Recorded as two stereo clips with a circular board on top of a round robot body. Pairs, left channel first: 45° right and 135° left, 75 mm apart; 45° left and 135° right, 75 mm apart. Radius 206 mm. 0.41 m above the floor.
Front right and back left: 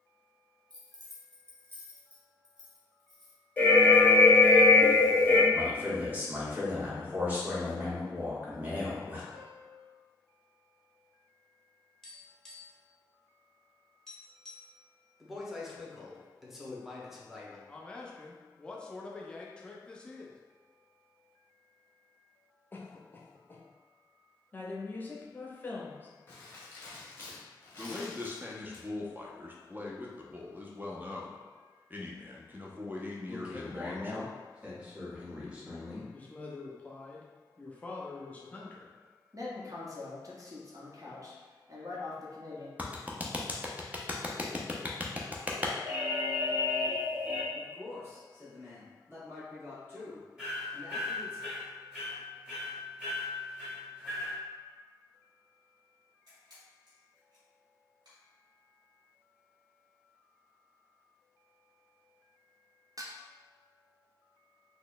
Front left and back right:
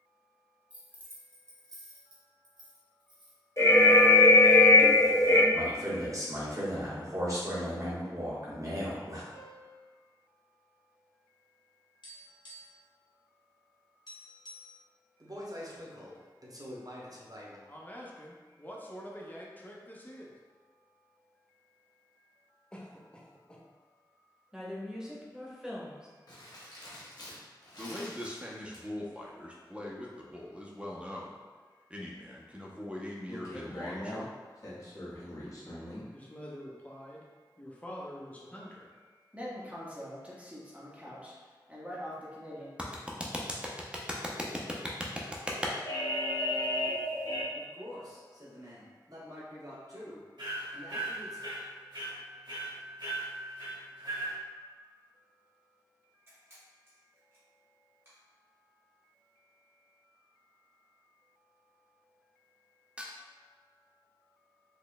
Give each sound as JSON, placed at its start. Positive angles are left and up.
{"t": 0.7, "sound": "keys jangling", "azimuth_deg": 150, "distance_m": 1.0}
{"t": 3.6, "sound": "an alarm", "azimuth_deg": 15, "distance_m": 0.9}
{"t": 5.5, "sound": "a man speaking", "azimuth_deg": -165, "distance_m": 1.5}
{"t": 9.3, "sound": "a piano", "azimuth_deg": 100, "distance_m": 0.8}
{"t": 12.0, "sound": "tapping", "azimuth_deg": 40, "distance_m": 1.0}
{"t": 15.2, "sound": "a man speaking", "azimuth_deg": -140, "distance_m": 1.1}
{"t": 17.7, "sound": "a man speaking", "azimuth_deg": 15, "distance_m": 0.8}
{"t": 22.7, "sound": "a cough", "azimuth_deg": -20, "distance_m": 0.9}
{"t": 24.5, "sound": "a woman speaking", "azimuth_deg": -65, "distance_m": 1.0}
{"t": 26.3, "sound": "crumpling", "azimuth_deg": 15, "distance_m": 1.2}
{"t": 27.8, "sound": "a man speaking", "azimuth_deg": 165, "distance_m": 0.9}
{"t": 33.3, "sound": "a man speaking", "azimuth_deg": 65, "distance_m": 1.5}
{"t": 36.1, "sound": "a man speaking", "azimuth_deg": 0, "distance_m": 0.9}
{"t": 39.3, "sound": "a man speaking", "azimuth_deg": 155, "distance_m": 1.3}
{"t": 42.8, "sound": "a clap", "azimuth_deg": 165, "distance_m": 0.8}
{"t": 45.9, "sound": "an alarm", "azimuth_deg": 75, "distance_m": 1.5}
{"t": 47.5, "sound": "a man speaking", "azimuth_deg": -170, "distance_m": 1.8}
{"t": 50.4, "sound": "hammering", "azimuth_deg": -145, "distance_m": 1.7}
{"t": 56.3, "sound": "a camera shutter", "azimuth_deg": 165, "distance_m": 1.3}
{"t": 63.0, "sound": "dishes clattering", "azimuth_deg": 150, "distance_m": 0.6}